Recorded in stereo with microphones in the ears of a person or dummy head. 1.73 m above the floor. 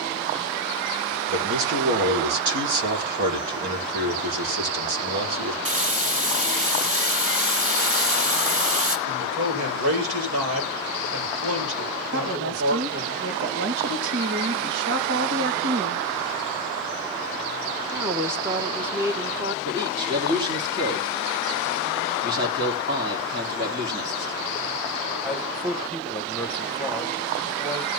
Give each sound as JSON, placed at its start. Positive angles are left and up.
{"t": 1.3, "sound": "a man speaking", "side_deg": -60, "distance_m": 5.0}
{"t": 5.7, "sound": "frying", "side_deg": -45, "distance_m": 2.5}
{"t": 9.1, "sound": "a man speaking", "side_deg": -85, "distance_m": 8.0}
{"t": 12.1, "sound": "a woman speaking", "side_deg": -70, "distance_m": 2.5}
{"t": 17.9, "sound": "a woman speaking", "side_deg": -15, "distance_m": 1.5}
{"t": 19.6, "sound": "a man speaking", "side_deg": -40, "distance_m": 4.0}
{"t": 25.2, "sound": "a man speaking", "side_deg": 5, "distance_m": 1.4}